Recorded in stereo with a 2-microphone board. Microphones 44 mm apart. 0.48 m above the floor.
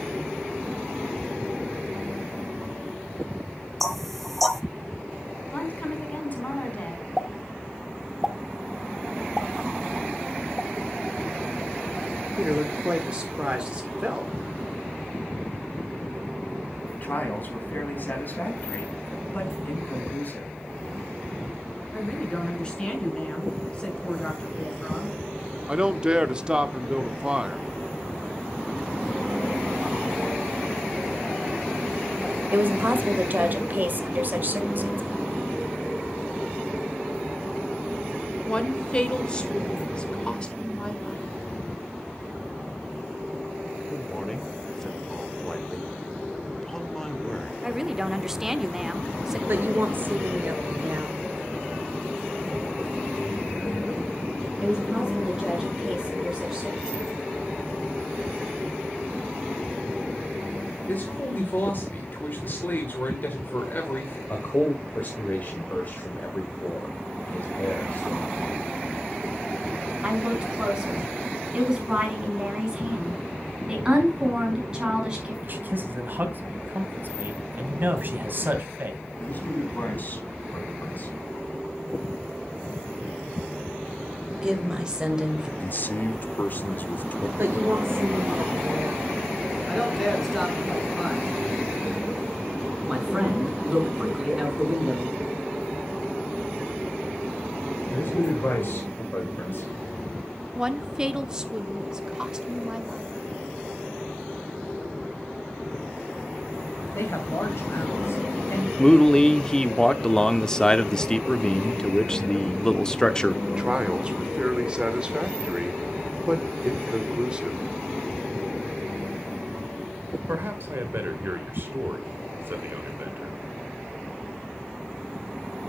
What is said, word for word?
I'm coming again tomorrow, dear. Peter looked quite as surprised as he felt. The trials were fairly satisfactory, but inconclusive. I really don't understand you, ma'am, said poor Doctor Bullfrog. I don't dare to stop and build a fire. It was impossible to judge a pace under such circumstances. One fatal swoon has cost me my life. Good morning, said Paul politely. Upon my word. I really don't understand you, ma'am, said, but you won't see me now. It was impossible to judge a case under such circumstances. This holy philosophy to which the slaves were indebted for everything. A cold perspiration burst from every pore. His hair swung. I looked closer. It was writing in Mary's hand. The unformed, childish gift. She kisses and hugs me and comforts me, and you know she has such faith. This is good advice, give my sending to conceived persons with twinkle. But you won't see me. I don't dare to stop and help fire. My friend looked quickly out the window. This is good advice, replied the prince. One fatal swoon has cost me my life. They have large mouths. Moodily, he walked along the side of the steep ravine to which the little structure. Trials were fairly satisfactory, but inconclusive. Perhaps I had better hear your story, said the young inventor.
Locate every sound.
3.8 s knocking: 5° left (ahead or behind), 1.3 m
5.5 s a woman speaking: 35° left (ahead or behind), 4 m
7.2 s a pop: 10° right (ahead or behind), 1.0 m
12.4 s a man speaking: 25° right (ahead or behind), 1.7 m
16.9 s a man speaking: 45° left (ahead or behind), 4 m
21.9 s a woman speaking: 20° left (ahead or behind), 5 m
25.7 s a man speaking: 20° right (ahead or behind), 0.8 m
32.5 s a woman speaking: 45° right (ahead or behind), 1.8 m
38.5 s a woman speaking: 20° left (ahead or behind), 1.8 m
43.9 s a man speaking: 10° left (ahead or behind), 1.6 m
47.6 s a woman speaking: 10° right (ahead or behind), 0.9 m
49.5 s a woman speaking: 50° right (ahead or behind), 1.1 m
54.6 s a woman speaking: 15° right (ahead or behind), 5.5 m
60.9 s a man speaking: 45° left (ahead or behind), 2.0 m
64.3 s a man speaking: 40° left (ahead or behind), 1.8 m
70.0 s a woman speaking: 20° right (ahead or behind), 5 m
75.4 s a man speaking: 50° right (ahead or behind), 2.5 m
79.2 s a man speaking: 45° left (ahead or behind), 4.5 m
84.3 s a woman speaking: 20° right (ahead or behind), 2.5 m
85.6 s a man speaking: 45° left (ahead or behind), 0.9 m
87.4 s a woman speaking: 55° right (ahead or behind), 1.5 m
89.7 s a man speaking: centre (ahead or behind), 5.5 m
92.9 s a man speaking: 15° right (ahead or behind), 6 m
97.9 s a man speaking: 50° left (ahead or behind), 2.0 m
100.5 s a woman speaking: 15° right (ahead or behind), 1.0 m
107.0 s a woman speaking: 70° left (ahead or behind), 2 m
108.8 s a man speaking: 15° left (ahead or behind), 0.8 m
113.5 s a man speaking: 25° right (ahead or behind), 1.7 m
120.3 s a man speaking: 55° right (ahead or behind), 1.8 m